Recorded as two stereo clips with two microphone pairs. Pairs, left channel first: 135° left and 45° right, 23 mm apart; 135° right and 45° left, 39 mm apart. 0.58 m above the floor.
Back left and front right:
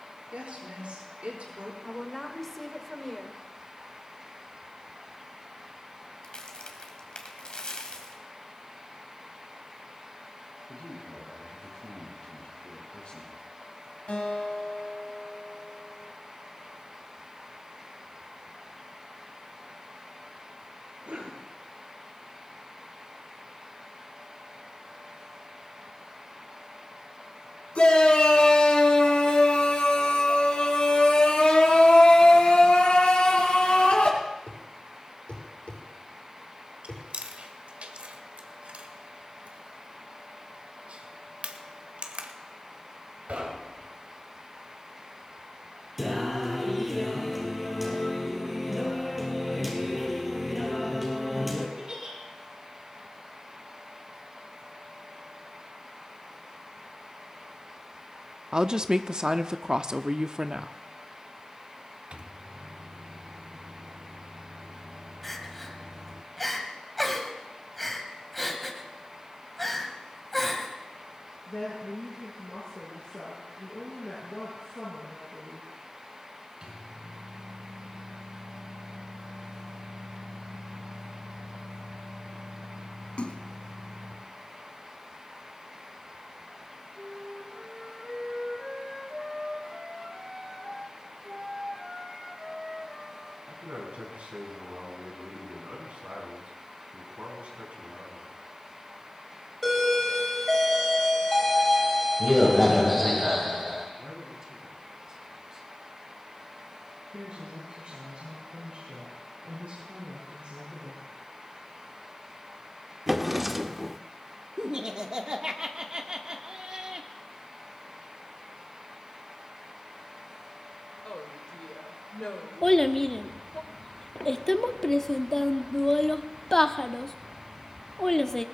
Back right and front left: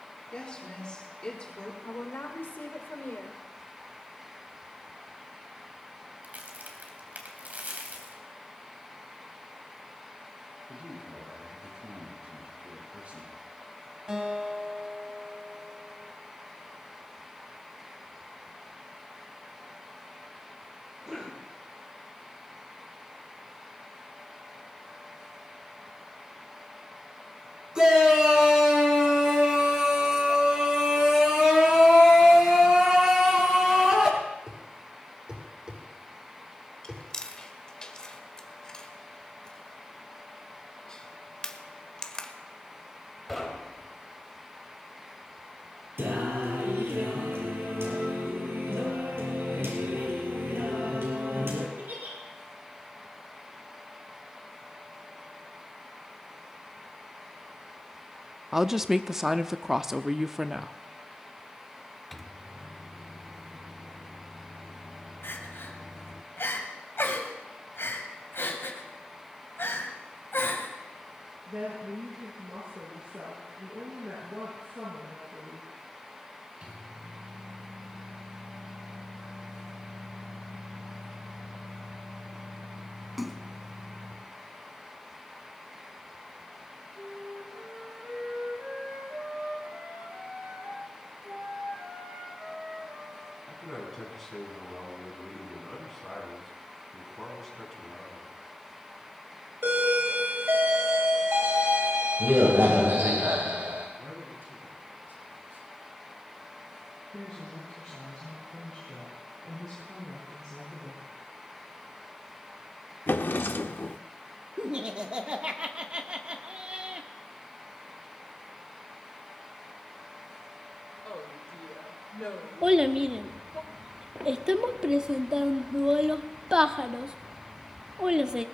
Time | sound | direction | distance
0.3 | a woman speaking | 65° right | 8.5 m
1.8 | a woman speaking | 145° right | 2 m
6.2 | a crack | 90° left | 2.5 m
10.7 | a man speaking | 95° left | 7 m
14.1 | a guitar | 115° left | 2.5 m
21.0 | a cough | 30° right | 8 m
27.8 | a shout | 115° left | 5.5 m
34.5 | a thud | 110° left | 7 m
36.8 | chewing | 65° right | 1.3 m
43.3 | knocking | 45° right | 3 m
46.0 | singing | 40° left | 3.5 m
51.8 | a giggle | 15° left | 5 m
58.5 | a woman speaking | 20° right | 0.6 m
62.1 | a microwave | 45° right | 0.8 m
65.2 | crying | 140° right | 1.9 m
71.5 | a woman speaking | 95° left | 8 m
76.6 | a microwave | 10° right | 6 m
83.2 | a splash | 130° left | 0.7 m
87.0 | a flute | 25° left | 7 m
93.5 | a man speaking | 45° right | 5.5 m
99.6 | a doorbell | 50° left | 4 m
104.0 | a man speaking | 20° left | 6 m
107.1 | a woman speaking | 45° right | 6 m
113.1 | a drawer | 130° right | 0.7 m
114.6 | laughter | straight ahead | 1.5 m
121.0 | a woman speaking | 170° left | 2.5 m
122.6 | a child speaking | 90° left | 0.8 m